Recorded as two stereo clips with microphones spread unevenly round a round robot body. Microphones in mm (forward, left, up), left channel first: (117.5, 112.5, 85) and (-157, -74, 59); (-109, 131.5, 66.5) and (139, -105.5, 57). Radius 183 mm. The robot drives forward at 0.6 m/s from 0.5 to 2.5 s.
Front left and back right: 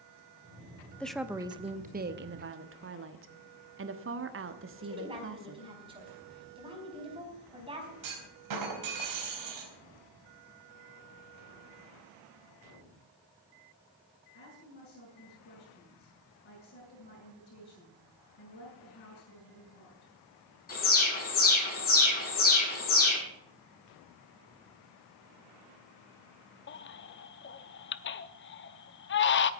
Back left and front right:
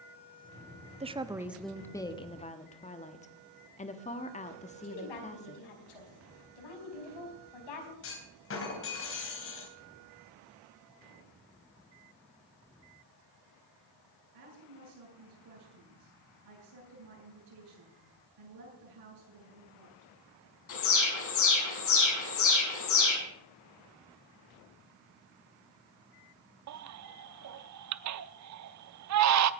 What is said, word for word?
The shrubberies loomed big in the violet twilight, and afar out the sea lay Speaking of everything, if placid. you had the choice, divinely beautiful or dazzling? Asking myself these questions, I accepted my invitation and left the house with a heavy heart.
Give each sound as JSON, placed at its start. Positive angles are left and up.
{"t": 1.0, "sound": "a woman speaking", "azimuth_deg": -60, "distance_m": 0.9}
{"t": 4.8, "sound": "a woman speaking", "azimuth_deg": 140, "distance_m": 5.0}
{"t": 8.0, "sound": "a clunk", "azimuth_deg": -170, "distance_m": 3.5}
{"t": 14.3, "sound": "a woman speaking", "azimuth_deg": -25, "distance_m": 9.0}
{"t": 20.7, "sound": "an alarm", "azimuth_deg": 100, "distance_m": 6.0}
{"t": 26.7, "sound": "a baby crying", "azimuth_deg": -20, "distance_m": 0.7}